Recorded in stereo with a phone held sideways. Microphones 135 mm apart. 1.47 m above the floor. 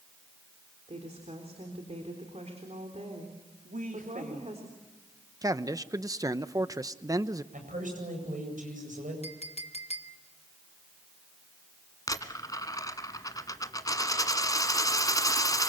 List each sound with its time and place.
0.9 s a woman speaking: 55° right (ahead or behind), 3.5 m
3.6 s a woman speaking: 75° right (ahead or behind), 4 m
5.4 s a man speaking: 25° right (ahead or behind), 0.9 m
7.5 s a woman speaking: 75° right (ahead or behind), 8.5 m
9.2 s a clink: 50° left (ahead or behind), 1.2 m
12.1 s a dropped coin: 25° left (ahead or behind), 1.6 m